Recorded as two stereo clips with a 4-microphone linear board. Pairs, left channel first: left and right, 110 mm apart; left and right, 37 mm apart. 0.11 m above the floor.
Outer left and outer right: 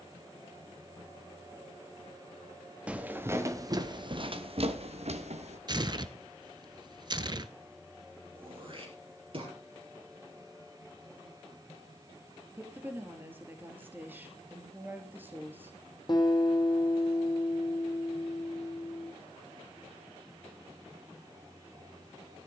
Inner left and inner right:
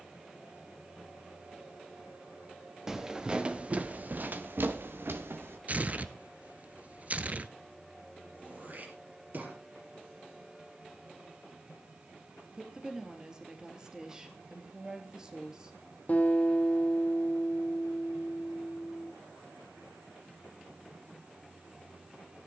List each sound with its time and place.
2.9 s footsteps: 10° right (ahead or behind), 1.6 m; by 5.6 s 80° right, 2.0 m
5.7 s tearing paper: 40° right (ahead or behind), 0.7 m
8.3 s throat clearing: 55° right (ahead or behind), 3 m
12.5 s a woman speaking: 20° right (ahead or behind), 2.5 m
16.1 s a guitar: 40° left (ahead or behind), 1.6 m